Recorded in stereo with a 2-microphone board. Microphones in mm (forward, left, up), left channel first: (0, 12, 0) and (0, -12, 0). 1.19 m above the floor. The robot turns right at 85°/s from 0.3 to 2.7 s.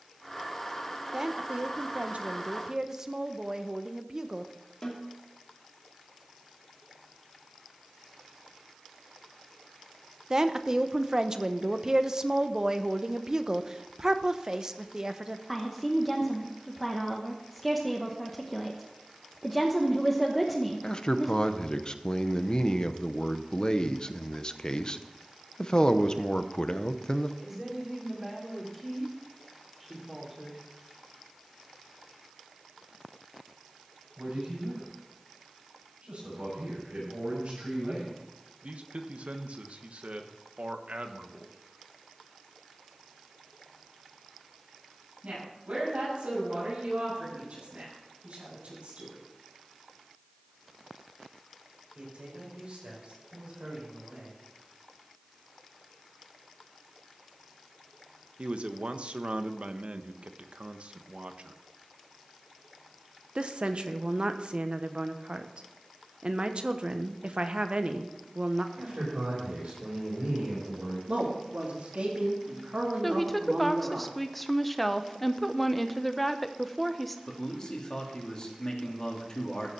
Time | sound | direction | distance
1.1 | a woman speaking | 165° right | 0.7 m
4.8 | a snare drum | 25° left (ahead or behind) | 2.5 m
10.3 | a woman speaking | 30° right (ahead or behind) | 0.8 m
15.5 | a woman speaking | 10° left (ahead or behind) | 1.1 m
20.8 | a man speaking | 45° left (ahead or behind) | 0.8 m
27.4 | a woman speaking | 15° right (ahead or behind) | 3.5 m
34.2 | a man speaking | 65° right (ahead or behind) | 8 m
38.6 | a man speaking | 70° right (ahead or behind) | 1.2 m
45.2 | a woman speaking | 75° right (ahead or behind) | 7 m
52.0 | a man speaking | 70° right (ahead or behind) | 5.5 m
58.4 | a man speaking | 65° right (ahead or behind) | 0.8 m
63.4 | a woman speaking | 45° right (ahead or behind) | 0.9 m
68.8 | a man speaking | 85° right | 5 m
71.1 | a man speaking | 80° right | 2.5 m
73.0 | a woman speaking | 15° left (ahead or behind) | 0.8 m
77.3 | a man speaking | 35° left (ahead or behind) | 3 m